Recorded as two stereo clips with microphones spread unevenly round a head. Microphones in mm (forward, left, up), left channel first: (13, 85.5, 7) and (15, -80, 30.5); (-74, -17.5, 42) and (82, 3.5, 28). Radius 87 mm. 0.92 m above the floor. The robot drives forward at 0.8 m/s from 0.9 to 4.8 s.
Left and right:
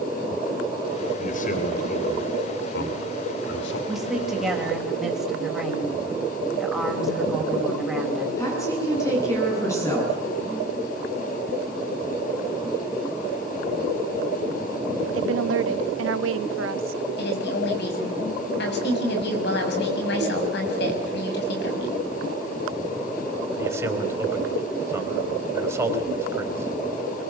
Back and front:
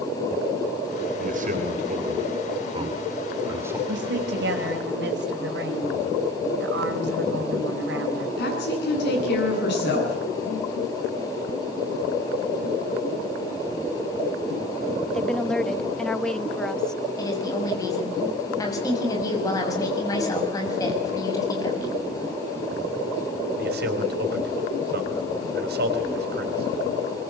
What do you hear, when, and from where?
1.2 s a man speaking: 45° left, 3.5 m; by 3.8 s 85° left, 2.5 m
3.9 s a woman speaking: straight ahead, 4.5 m
8.4 s a woman speaking: 165° left, 9 m
15.1 s a woman speaking: 85° right, 1.0 m
17.2 s a woman speaking: 115° left, 6.5 m
23.6 s a man speaking: 15° right, 4 m